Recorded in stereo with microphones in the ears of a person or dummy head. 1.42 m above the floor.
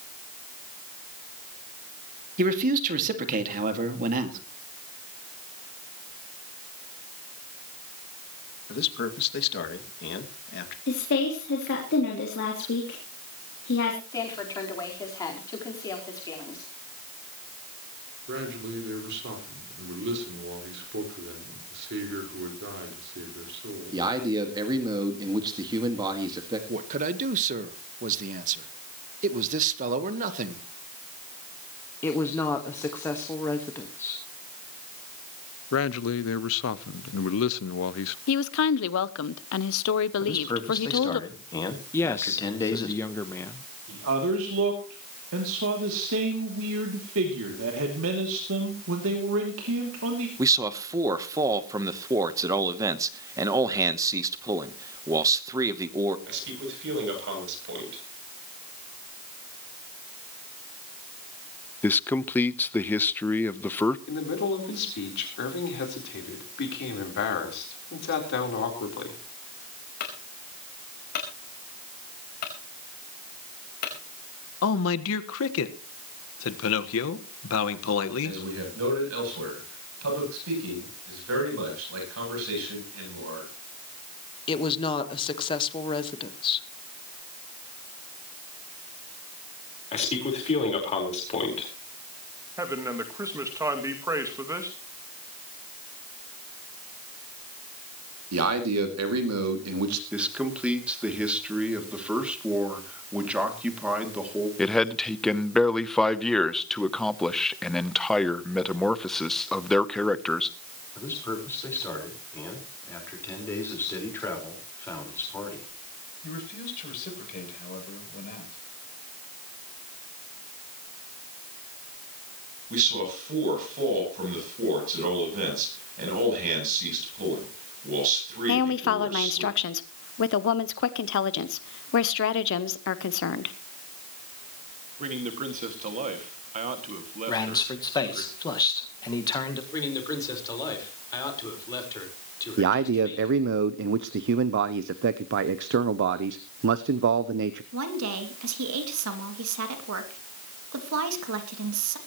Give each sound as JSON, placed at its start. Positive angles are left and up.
{"t": 2.4, "sound": "a man speaking", "side_deg": -40, "distance_m": 2.0}
{"t": 8.7, "sound": "a man speaking", "side_deg": 55, "distance_m": 2.0}
{"t": 10.9, "sound": "a woman speaking", "side_deg": 65, "distance_m": 3.0}
{"t": 14.1, "sound": "a woman speaking", "side_deg": 15, "distance_m": 4.0}
{"t": 18.3, "sound": "a man speaking", "side_deg": -55, "distance_m": 5.0}
{"t": 23.9, "sound": "a man speaking", "side_deg": -20, "distance_m": 1.8}
{"t": 26.7, "sound": "a man speaking", "side_deg": -40, "distance_m": 1.4}
{"t": 32.0, "sound": "a woman speaking", "side_deg": 10, "distance_m": 1.5}
{"t": 35.7, "sound": "a man speaking", "side_deg": 75, "distance_m": 0.8}
{"t": 38.3, "sound": "a woman speaking", "side_deg": 75, "distance_m": 0.8}
{"t": 40.2, "sound": "a man speaking", "side_deg": 20, "distance_m": 1.9}
{"t": 41.9, "sound": "a man speaking", "side_deg": 15, "distance_m": 0.9}
{"t": 43.9, "sound": "a man speaking", "side_deg": -70, "distance_m": 3.0}
{"t": 50.4, "sound": "a man speaking", "side_deg": -15, "distance_m": 1.1}
{"t": 56.3, "sound": "a man speaking", "side_deg": -60, "distance_m": 8.0}
{"t": 61.8, "sound": "a man speaking", "side_deg": 15, "distance_m": 0.7}
{"t": 64.1, "sound": "a man speaking", "side_deg": 55, "distance_m": 4.0}
{"t": 70.0, "sound": "a clunk", "side_deg": 50, "distance_m": 4.5}
{"t": 74.6, "sound": "a man speaking", "side_deg": 75, "distance_m": 1.4}
{"t": 78.2, "sound": "a man speaking", "side_deg": -75, "distance_m": 9.0}
{"t": 84.5, "sound": "a woman speaking", "side_deg": 30, "distance_m": 1.4}
{"t": 89.9, "sound": "a man speaking", "side_deg": 30, "distance_m": 4.5}
{"t": 92.6, "sound": "a man speaking", "side_deg": -20, "distance_m": 2.5}
{"t": 98.3, "sound": "a man speaking", "side_deg": -80, "distance_m": 2.5}
{"t": 100.1, "sound": "a man speaking", "side_deg": -5, "distance_m": 2.5}
{"t": 104.6, "sound": "a man speaking", "side_deg": 0, "distance_m": 0.8}
{"t": 111.0, "sound": "a man speaking", "side_deg": 10, "distance_m": 5.0}
{"t": 116.2, "sound": "a man speaking", "side_deg": 50, "distance_m": 8.0}
{"t": 122.7, "sound": "a man speaking", "side_deg": -40, "distance_m": 8.5}
{"t": 128.5, "sound": "a woman speaking", "side_deg": 60, "distance_m": 0.9}
{"t": 135.0, "sound": "a man speaking", "side_deg": -45, "distance_m": 2.0}
{"t": 137.3, "sound": "a man speaking", "side_deg": 20, "distance_m": 2.0}
{"t": 139.7, "sound": "a man speaking", "side_deg": 20, "distance_m": 4.5}
{"t": 142.6, "sound": "a man speaking", "side_deg": -65, "distance_m": 0.7}
{"t": 147.7, "sound": "a woman speaking", "side_deg": -85, "distance_m": 2.5}